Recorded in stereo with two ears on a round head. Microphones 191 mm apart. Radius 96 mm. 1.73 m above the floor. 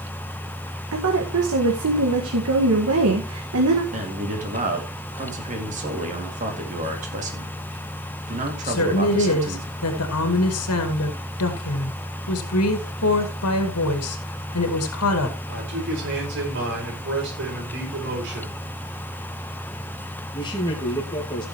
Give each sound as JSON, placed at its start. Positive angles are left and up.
{"t": 0.9, "sound": "a woman speaking", "side_deg": -75, "distance_m": 1.8}
{"t": 3.9, "sound": "a man speaking", "side_deg": -35, "distance_m": 2.5}
{"t": 8.6, "sound": "a woman speaking", "side_deg": 80, "distance_m": 2.0}
{"t": 15.5, "sound": "a man speaking", "side_deg": -55, "distance_m": 6.0}
{"t": 20.3, "sound": "a man speaking", "side_deg": 25, "distance_m": 2.0}